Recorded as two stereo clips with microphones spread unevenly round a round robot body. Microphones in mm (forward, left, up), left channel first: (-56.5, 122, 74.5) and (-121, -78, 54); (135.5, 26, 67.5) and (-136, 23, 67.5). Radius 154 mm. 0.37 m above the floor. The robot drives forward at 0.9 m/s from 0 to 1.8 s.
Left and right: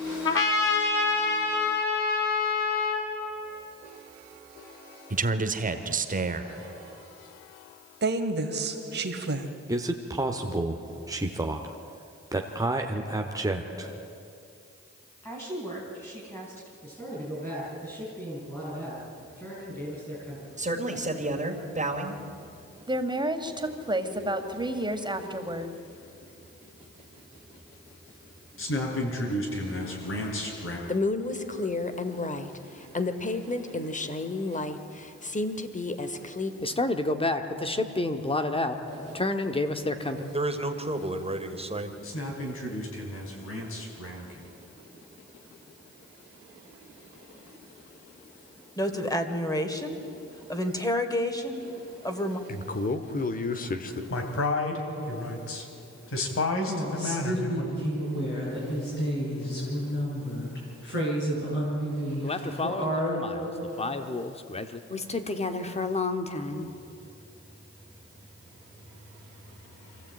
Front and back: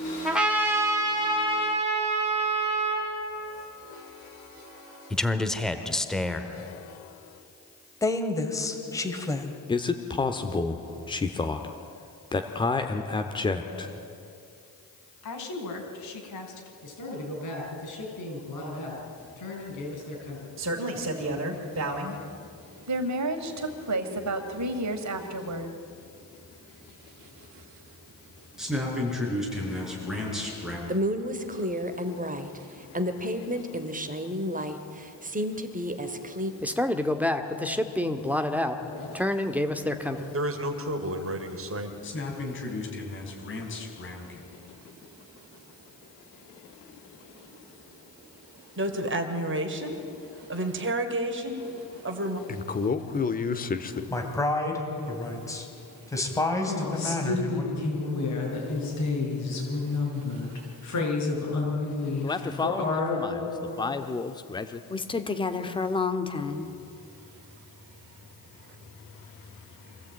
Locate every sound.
0.2 s a trumpet: 90° left, 3.5 m; by 3.1 s 115° left, 3.5 m
5.1 s a man speaking: 85° right, 1.3 m
8.0 s a woman speaking: 75° right, 1.8 m
9.7 s a man speaking: 60° right, 1.0 m
15.2 s a woman speaking: 10° right, 3.5 m
16.8 s a man speaking: 10° right, 7 m
20.6 s a man speaking: 150° right, 2 m
22.9 s a woman speaking: 175° right, 2 m
28.6 s a man speaking: 90° left, 5.5 m
30.9 s a woman speaking: 125° left, 1.5 m
36.6 s a man speaking: 105° left, 1.4 m
40.3 s a man speaking: 160° right, 2 m
42.0 s a man speaking: 45° left, 4 m
48.8 s a woman speaking: 145° left, 2 m
52.5 s a man speaking: 40° left, 1.3 m
54.1 s a man speaking: 80° left, 3.5 m
56.6 s a woman speaking: 20° left, 7.5 m
62.2 s a man speaking: 50° left, 0.8 m
64.9 s a woman speaking: 50° left, 1.3 m